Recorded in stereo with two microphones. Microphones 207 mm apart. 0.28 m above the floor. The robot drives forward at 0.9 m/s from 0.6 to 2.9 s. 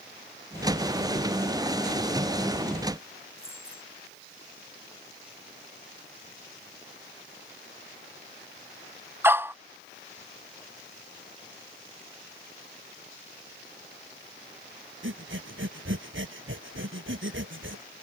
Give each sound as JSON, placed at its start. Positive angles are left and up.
{"t": 3.4, "sound": "keys jangling", "side_deg": 30}
{"t": 9.2, "sound": "a dog barking", "side_deg": -10}
{"t": 15.0, "sound": "breathing", "side_deg": -85}